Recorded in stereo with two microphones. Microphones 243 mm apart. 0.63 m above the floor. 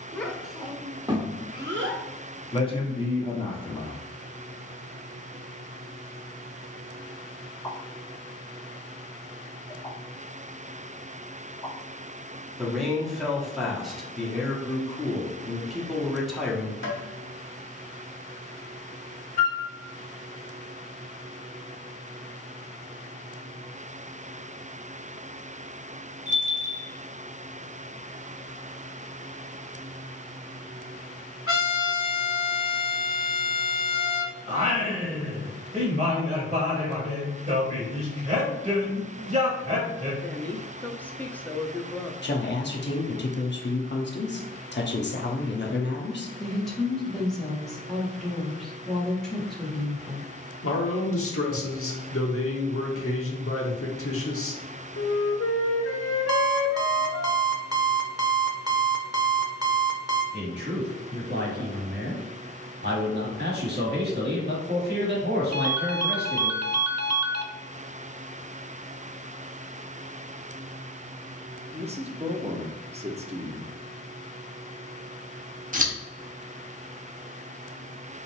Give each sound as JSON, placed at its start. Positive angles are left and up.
{"t": 0.1, "sound": "a child speaking", "side_deg": 5, "distance_m": 1.3}
{"t": 2.5, "sound": "a man speaking", "side_deg": 20, "distance_m": 0.9}
{"t": 7.6, "sound": "a pop", "side_deg": 15, "distance_m": 1.5}
{"t": 12.6, "sound": "a man speaking", "side_deg": 0, "distance_m": 1.2}
{"t": 16.8, "sound": "tapping", "side_deg": 50, "distance_m": 1.7}
{"t": 19.4, "sound": "a flute", "side_deg": 35, "distance_m": 1.9}
{"t": 26.3, "sound": "a bell", "side_deg": -30, "distance_m": 0.8}
{"t": 31.5, "sound": "a trumpet", "side_deg": 60, "distance_m": 0.8}
{"t": 34.5, "sound": "singing", "side_deg": -30, "distance_m": 1.3}
{"t": 40.2, "sound": "a woman speaking", "side_deg": 5, "distance_m": 0.6}
{"t": 42.2, "sound": "a woman speaking", "side_deg": 45, "distance_m": 0.7}
{"t": 46.4, "sound": "a woman speaking", "side_deg": 0, "distance_m": 1.1}
{"t": 50.6, "sound": "a man speaking", "side_deg": 65, "distance_m": 1.1}
{"t": 55.0, "sound": "a flute", "side_deg": 75, "distance_m": 0.8}
{"t": 56.3, "sound": "an alarm clock", "side_deg": -15, "distance_m": 0.6}
{"t": 60.3, "sound": "a man speaking", "side_deg": -45, "distance_m": 1.6}
{"t": 65.5, "sound": "a ringtone", "side_deg": -90, "distance_m": 0.6}
{"t": 71.7, "sound": "a man speaking", "side_deg": -25, "distance_m": 0.7}
{"t": 75.7, "sound": "scissors", "side_deg": -35, "distance_m": 1.1}